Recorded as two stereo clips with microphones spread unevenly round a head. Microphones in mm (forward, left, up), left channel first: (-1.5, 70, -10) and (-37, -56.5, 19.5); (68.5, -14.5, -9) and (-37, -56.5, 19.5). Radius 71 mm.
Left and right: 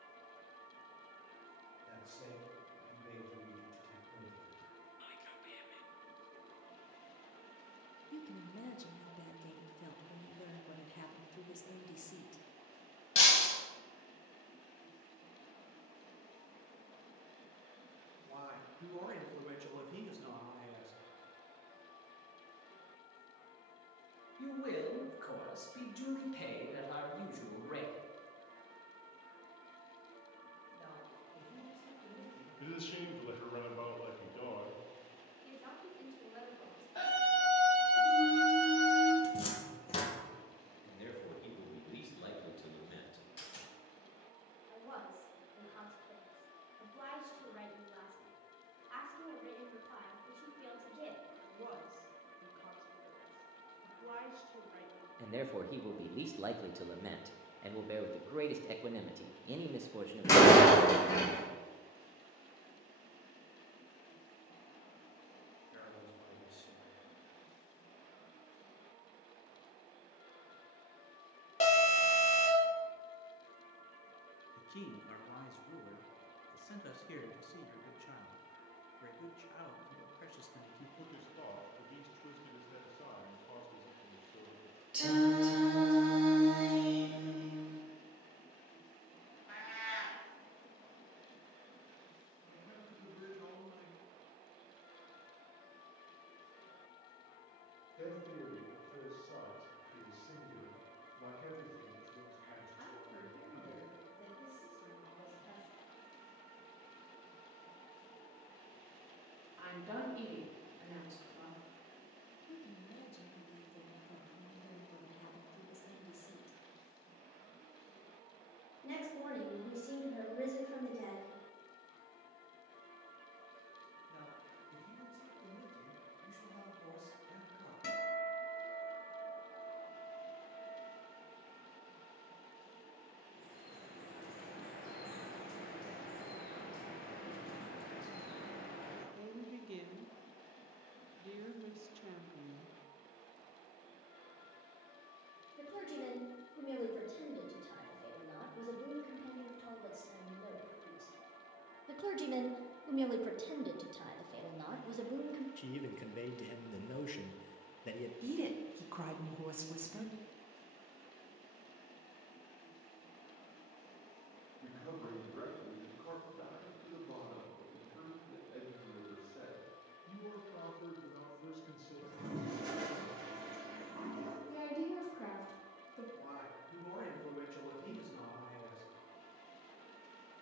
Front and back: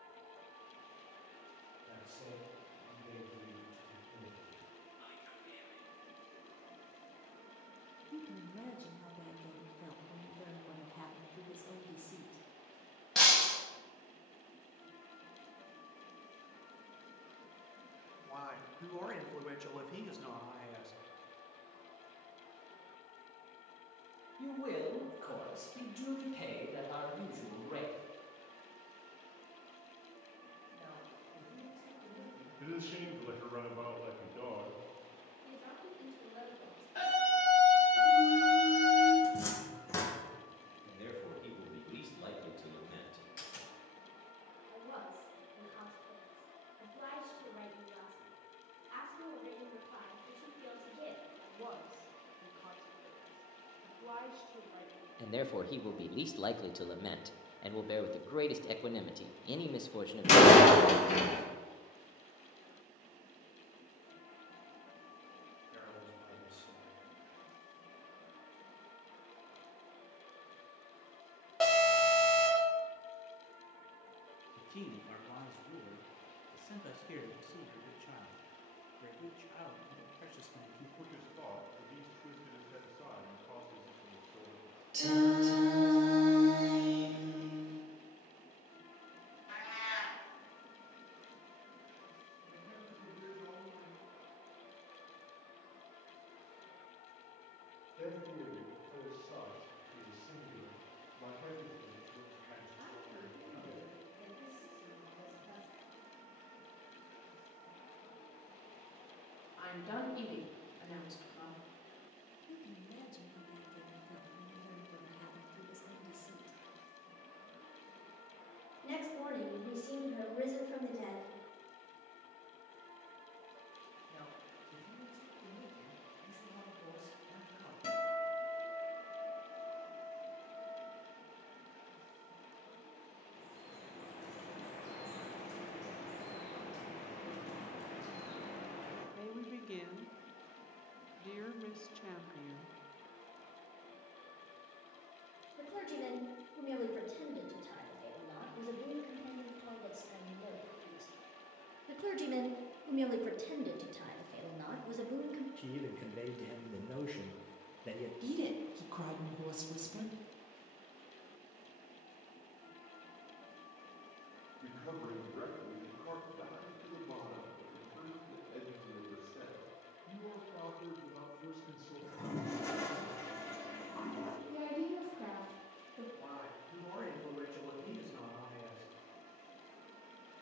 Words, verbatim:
That's it. I'm going to read it to perfect. I can hear me. You can imagine how bad David felt when he learned what had happened through his own deceit. Why, you are influential if he is not, I ask. You will, of course, be duly paid at our usual rate. Now, if you accept the living... It is a shame to let her run about like a dog. He adopted into a leather box. And therefore he will be least likely to lament. I was, in consequence, obliged to write you last night, asking a written reply which you failed to give. I was, in consequence, obliged to write you. And therefore he will be least likely to lament, and will bear with the greatest equanimity any misfortune of... Harold by his side. The king, our wise ruler, has sent us here to see your good child. For a good child is more precious than a... He put his thought, the beast twisted his head aside and tossed his ears slowly. Time. I have to do this all night. Death theory, at first sight, appears singular, like everything which looks transitory and ephemeral. That his sister-in-law was present. I'm done eating, announced Papa. You can imagine how bad David felt when he learned what had happened through his own deceit. Next morning, he seemed to have risen from the dead. Now, if you accept the living, you shall have a horse and a cart. May we begin? Dear Miss Champion. The clergyman, who merely pretended to tie the fatal knot, was a boon companion of Talbot's and no profuse. The clergyman, who merely pretended to tie the fatal knot, was a boon com- She even conveyed to him the notion that he had... Eat it, he cried in a hoarse whisper. Recovering directly, the cart dived to the bottom, but returned to the edge of the river, said, "You are proffered without first consulting me." The idea of craft. The... Why, you are influential if he is not, I ask.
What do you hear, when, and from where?
1.8 s a man speaking: 165° left, 3.5 m
5.0 s whispering: 100° left, 0.8 m
8.1 s a woman speaking: 105° left, 0.7 m
13.2 s breaking glass: 115° left, 1.4 m
18.2 s a man speaking: 70° right, 1.2 m
24.4 s a man speaking: 75° left, 1.7 m
30.8 s a man speaking: 160° left, 2.5 m
32.6 s a man speaking: 125° left, 1.2 m
35.4 s a woman speaking: 175° left, 3 m
37.0 s a scream: 5° left, 3 m
39.2 s a cupboard door: 95° left, 0.8 m
40.8 s a man speaking: 55° left, 1.6 m
43.4 s a dropped coin: 20° left, 3.5 m
44.7 s a woman speaking: 175° left, 2.5 m
51.4 s a woman speaking: 115° right, 1.2 m
55.2 s a man speaking: 30° right, 0.5 m
60.2 s a door slam: straight ahead, 1.2 m
65.7 s a man speaking: 50° left, 2 m
71.6 s an alarm: 105° left, 1.4 m
74.6 s a man speaking: 55° left, 0.6 m
81.0 s a man speaking: 120° left, 0.8 m
84.9 s singing: 175° left, 1.6 m
89.5 s a cat meowing: 15° right, 3 m
92.5 s a man speaking: 145° left, 3.5 m
98.0 s a man speaking: 55° left, 2.5 m
102.8 s a woman speaking: 155° left, 2.5 m
109.6 s a woman speaking: 35° right, 2.5 m
112.5 s a woman speaking: 20° left, 1.1 m
118.8 s a woman speaking: straight ahead, 2 m
124.1 s a man speaking: 60° left, 2.5 m
127.8 s a guitar: 80° left, 1.3 m
133.3 s dripping: 60° left, 0.9 m
139.2 s a woman speaking: 65° right, 0.6 m
145.6 s a woman speaking: 20° left, 3 m
151.9 s a woman speaking: 160° right, 0.9 m
155.6 s a man speaking: 105° left, 0.6 m
158.2 s a woman speaking: 165° right, 0.9 m
164.6 s a man speaking: 15° right, 2.5 m
170.1 s a man speaking: 65° left, 1.4 m
172.0 s a toilet flushing: 50° right, 1.1 m
174.5 s a woman speaking: 140° left, 1.2 m
176.2 s a man speaking: 105° left, 1.6 m